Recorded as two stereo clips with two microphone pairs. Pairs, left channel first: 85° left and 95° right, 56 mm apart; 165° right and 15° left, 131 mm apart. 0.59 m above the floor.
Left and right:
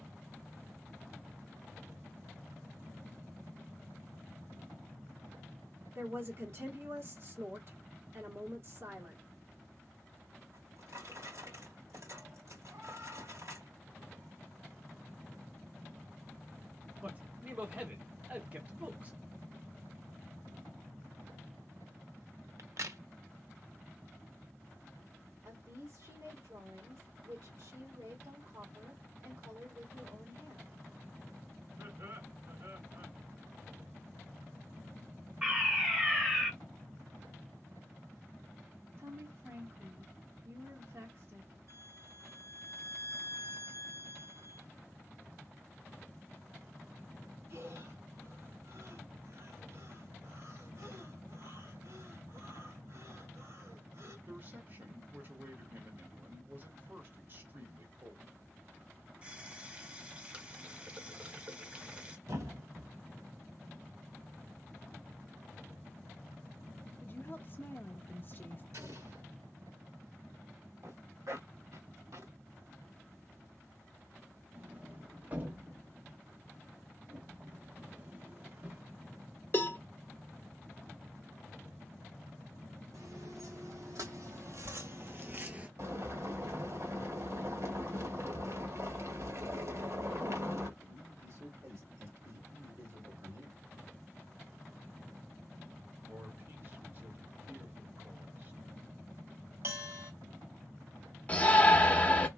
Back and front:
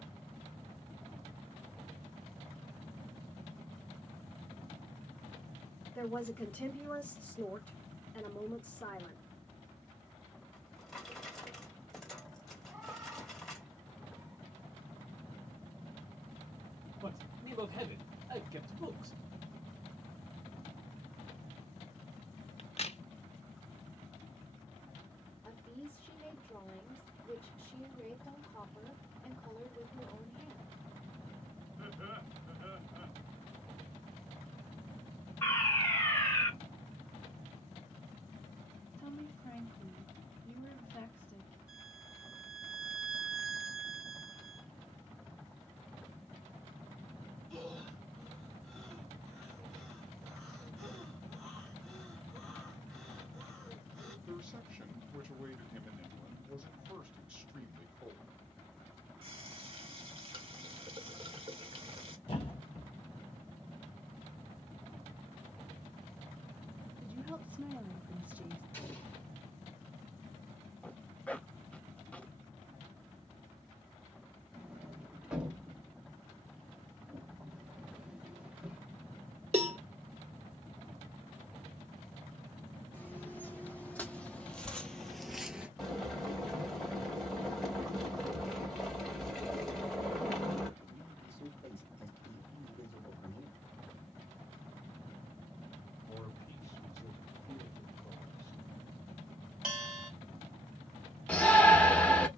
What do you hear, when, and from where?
6.0 s a woman speaking: 85° right, 1.5 m
10.5 s a drawer: 75° right, 1.9 m
12.7 s a cat meowing: 65° right, 2.0 m
17.0 s a man speaking: 40° right, 1.3 m
22.6 s a crack: 120° right, 0.6 m
25.4 s a woman speaking: 85° right, 2 m
31.8 s laughter: 70° right, 2.5 m
35.4 s a fire alarm: 140° right, 1.6 m
39.0 s a woman speaking: 95° right, 1.2 m
41.7 s a violin: 100° right, 2.5 m
47.5 s breathing: 75° right, 2 m
54.3 s a man speaking: 65° right, 1.6 m
59.2 s a running tap: 30° right, 1.0 m
62.3 s a thud: 115° right, 1.4 m
67.0 s a woman speaking: 90° left, 0.7 m
68.7 s an explosion: 90° right, 2 m
70.8 s a zipper: 85° right, 1.9 m
74.5 s a sliding door: 65° right, 0.9 m
79.5 s a cowbell: 45° left, 0.8 m
82.9 s footsteps: 85° right, 2.0 m; by 85.7 s 55° right, 0.6 m
85.8 s boiling: 75° right, 1.9 m
90.8 s a man speaking: 95° right, 2 m
96.1 s a man speaking: 110° right, 1.6 m
99.6 s a bell: 65° right, 1.9 m
101.3 s a shout: 125° left, 0.9 m